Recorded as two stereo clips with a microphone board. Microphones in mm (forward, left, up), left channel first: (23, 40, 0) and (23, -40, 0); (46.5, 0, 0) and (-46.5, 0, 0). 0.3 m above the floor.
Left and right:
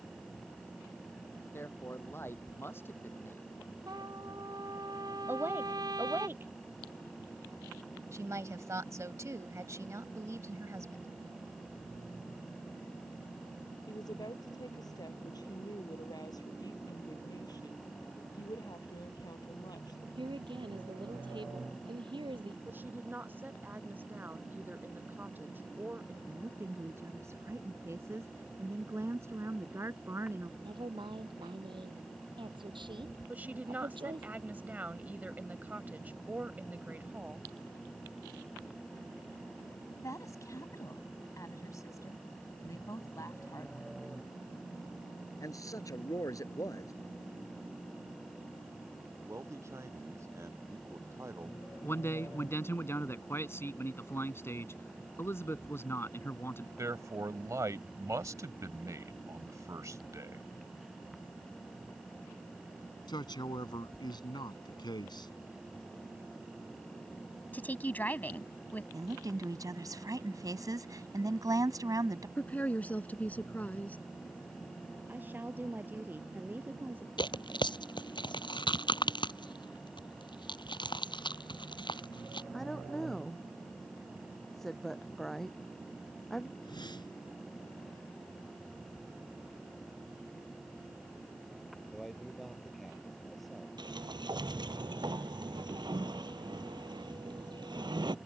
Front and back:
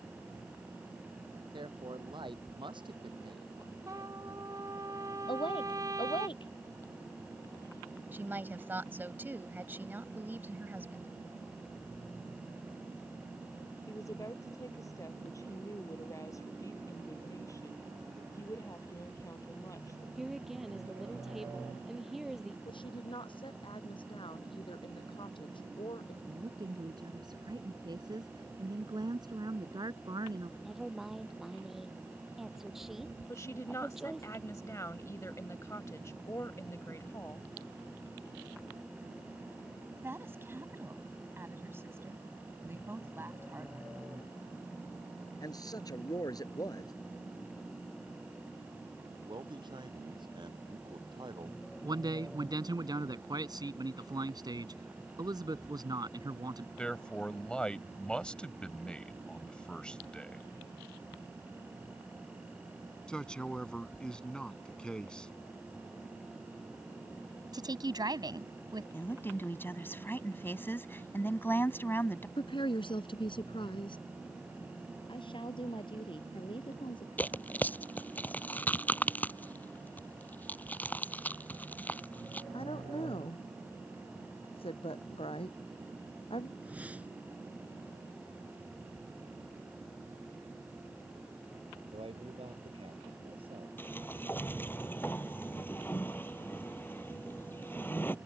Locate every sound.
1.5 s a man speaking: 150° left
3.9 s a trumpet: 125° right
5.3 s a woman speaking: 30° right
8.1 s a woman speaking: 120° right
13.9 s a woman speaking: 55° left
20.2 s a woman speaking: 90° right
22.6 s a woman speaking: 25° right
26.3 s a woman speaking: 145° right
30.6 s a woman speaking: 90° right
33.3 s a woman speaking: 35° right
40.0 s a woman speaking: 125° left
45.4 s a man speaking: 45° left
49.2 s a man speaking: 145° right
51.8 s a man speaking: 145° left
56.8 s a man speaking: 75° right
63.1 s a man speaking: 80° left
67.5 s a woman speaking: 155° left
68.9 s a woman speaking: 60° right
72.4 s a woman speaking: 20° left
75.1 s a woman speaking: 25° right
77.2 s tearing paper: 75° left
82.5 s a woman speaking: 5° left
86.6 s a whoosh: 110° left
91.9 s a man speaking: straight behind
93.8 s a sliding door: 65° right